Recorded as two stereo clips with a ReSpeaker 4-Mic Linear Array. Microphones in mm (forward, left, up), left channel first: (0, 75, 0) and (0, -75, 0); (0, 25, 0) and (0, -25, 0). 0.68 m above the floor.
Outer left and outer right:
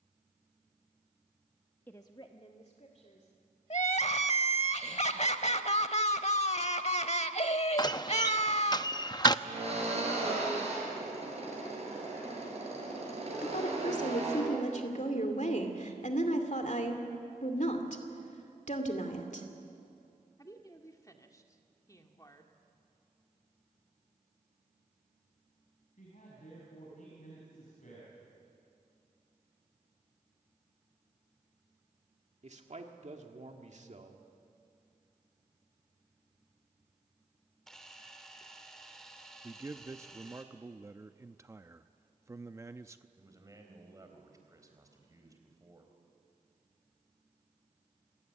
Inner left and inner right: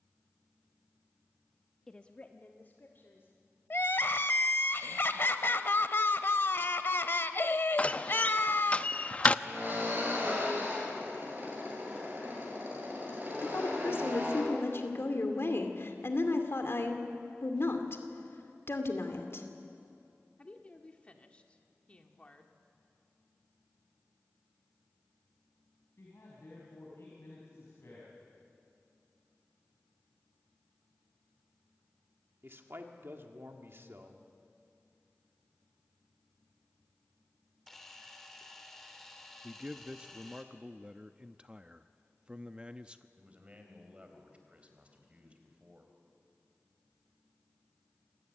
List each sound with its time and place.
1.9 s a woman speaking: 10° left (ahead or behind), 0.8 m; by 3.3 s 50° left (ahead or behind), 2.5 m
3.7 s crying: 45° left (ahead or behind), 0.9 m
7.8 s a door slam: 25° left (ahead or behind), 0.6 m
9.4 s a drill: 45° right (ahead or behind), 7.5 m
13.4 s a woman speaking: 55° left (ahead or behind), 2.5 m
20.4 s a woman speaking: 25° left (ahead or behind), 1.9 m
26.0 s a man speaking: 55° left (ahead or behind), 5 m
32.4 s a man speaking: 50° right (ahead or behind), 1.9 m
37.7 s a camera shutter: 5° left (ahead or behind), 2.5 m
39.4 s a man speaking: 20° right (ahead or behind), 0.5 m
43.2 s a man speaking: 25° right (ahead or behind), 3.5 m